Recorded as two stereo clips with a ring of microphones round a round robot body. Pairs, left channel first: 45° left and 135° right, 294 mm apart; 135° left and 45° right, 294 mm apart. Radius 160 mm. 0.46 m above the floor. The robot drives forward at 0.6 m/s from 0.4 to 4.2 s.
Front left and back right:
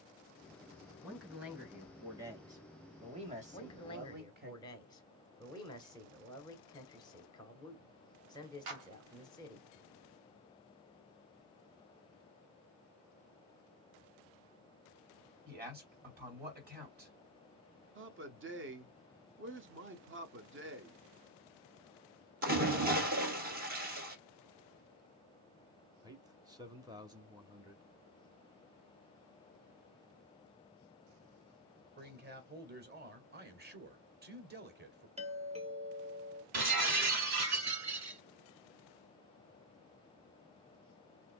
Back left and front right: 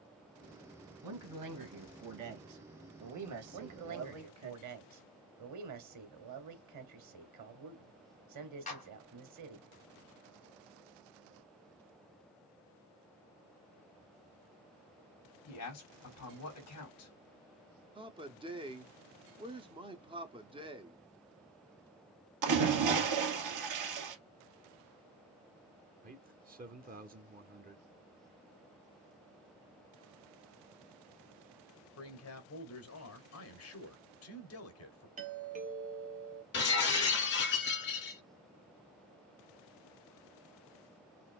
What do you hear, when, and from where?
1.0 s a man speaking: 45° right, 3.5 m; by 4.5 s 80° right, 2.5 m
3.5 s a man speaking: 25° right, 2.5 m; by 9.7 s 30° right, 2 m
8.7 s a clap: 160° right, 2 m
15.5 s a man speaking: 170° left, 3.5 m
17.9 s a man speaking: 110° right, 1.1 m
22.4 s a splash: 75° right, 2 m
26.0 s a man speaking: 70° right, 1.4 m
32.0 s a man speaking: 170° left, 1.6 m
35.2 s a doorbell: 85° right, 1.3 m
36.5 s breaking glass: 170° right, 2.5 m